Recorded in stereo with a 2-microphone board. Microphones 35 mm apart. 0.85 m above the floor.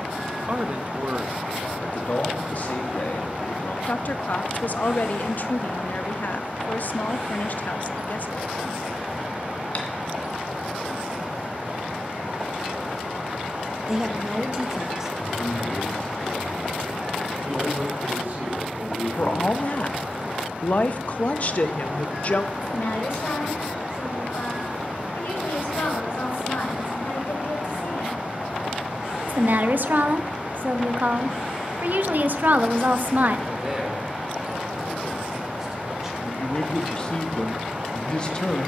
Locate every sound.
0.5 s a man speaking: 45° right (ahead or behind), 0.6 m
1.8 s a man speaking: 50° left (ahead or behind), 1.8 m
3.9 s a woman speaking: 55° left (ahead or behind), 0.7 m
9.8 s tapping: 40° left (ahead or behind), 2.5 m
13.9 s a woman speaking: 15° right (ahead or behind), 1.1 m
15.2 s a man speaking: 30° left (ahead or behind), 3 m
17.4 s a man speaking: 60° right (ahead or behind), 3 m
19.2 s a woman speaking: 40° left (ahead or behind), 0.8 m
22.5 s a woman speaking: 80° left, 4 m
29.2 s a woman speaking: 60° right (ahead or behind), 0.8 m
33.5 s a man speaking: 10° right (ahead or behind), 3.5 m
36.2 s a man speaking: 25° left (ahead or behind), 1.4 m